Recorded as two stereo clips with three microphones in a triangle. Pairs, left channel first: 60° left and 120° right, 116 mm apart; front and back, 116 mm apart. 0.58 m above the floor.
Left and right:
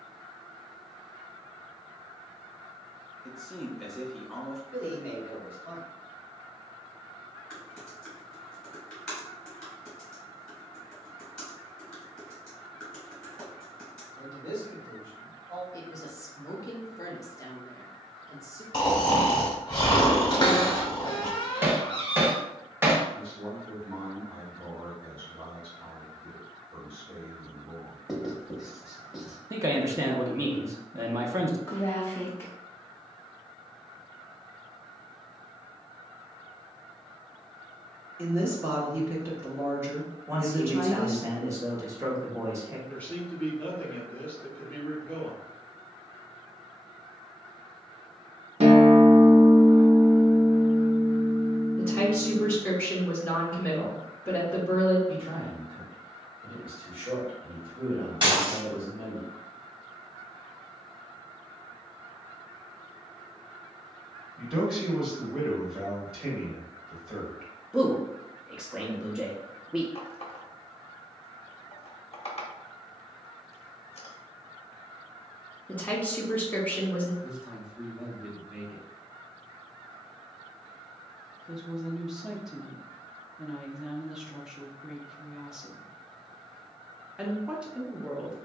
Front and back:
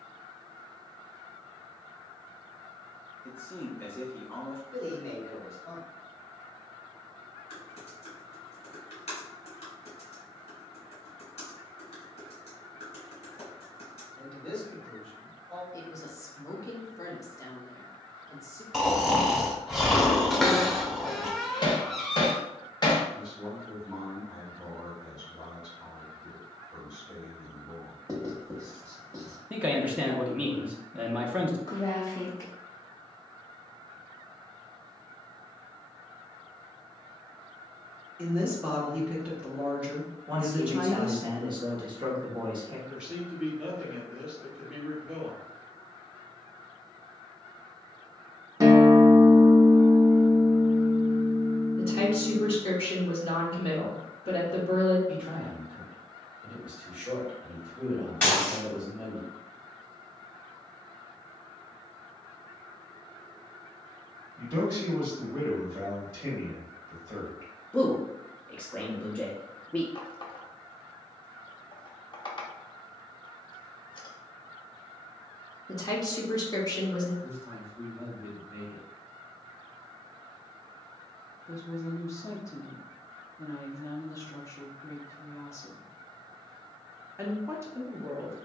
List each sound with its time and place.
3.2 s a man speaking: 25° right, 0.6 m
4.7 s a man speaking: 50° right, 1.3 m
7.5 s typing on a keyboard: 25° right, 1.8 m
14.2 s a man speaking: 80° right, 1.7 m
15.7 s a woman speaking: 30° left, 0.7 m
18.7 s snoring: 95° left, 0.8 m
20.3 s a cupboard door: 90° left, 0.7 m
21.6 s hammering: 50° right, 0.6 m
23.1 s a man speaking: 95° right, 1.5 m
28.1 s writing: 155° left, 0.9 m
29.5 s a man speaking: 120° right, 0.6 m
31.7 s a woman speaking: 15° left, 0.7 m
38.2 s a woman speaking: 120° right, 1.0 m
40.3 s a man speaking: 170° right, 0.9 m
42.9 s a man speaking: 110° left, 1.0 m
48.6 s a guitar: 125° right, 0.7 m
51.8 s a woman speaking: 15° right, 1.7 m
55.1 s a man speaking: 100° right, 1.3 m
58.2 s dishes clattering: 75° right, 1.8 m
64.4 s a man speaking: 175° left, 1.1 m
67.7 s a man speaking: 50° right, 0.6 m
70.0 s a running tap: 40° left, 0.6 m
75.7 s a woman speaking: 5° right, 0.8 m
77.2 s a man speaking: 170° left, 0.8 m
81.5 s a woman speaking: 35° right, 0.7 m
87.2 s a woman speaking: 175° left, 0.6 m